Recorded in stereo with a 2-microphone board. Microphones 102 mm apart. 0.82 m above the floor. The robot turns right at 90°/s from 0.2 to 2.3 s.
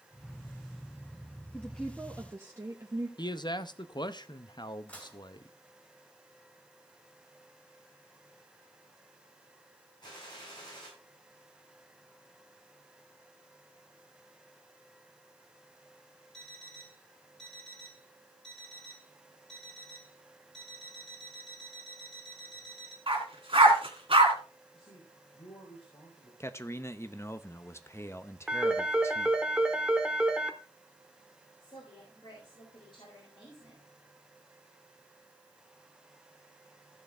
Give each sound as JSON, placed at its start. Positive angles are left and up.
{"t": 1.5, "sound": "a woman speaking", "azimuth_deg": 155, "distance_m": 1.2}
{"t": 3.2, "sound": "a man speaking", "side_deg": 45, "distance_m": 0.6}
{"t": 4.9, "sound": "dishes clattering", "side_deg": 15, "distance_m": 3.0}
{"t": 10.0, "sound": "a gunshot", "side_deg": 45, "distance_m": 7.0}
{"t": 16.3, "sound": "an alarm clock", "side_deg": 5, "distance_m": 1.6}
{"t": 23.1, "sound": "a dog barking", "side_deg": -60, "distance_m": 3.0}
{"t": 24.7, "sound": "a man speaking", "side_deg": 65, "distance_m": 3.5}
{"t": 26.4, "sound": "a man speaking", "side_deg": 25, "distance_m": 0.6}
{"t": 28.5, "sound": "a phone ringing", "side_deg": -10, "distance_m": 1.2}
{"t": 31.6, "sound": "a woman speaking", "side_deg": 45, "distance_m": 4.5}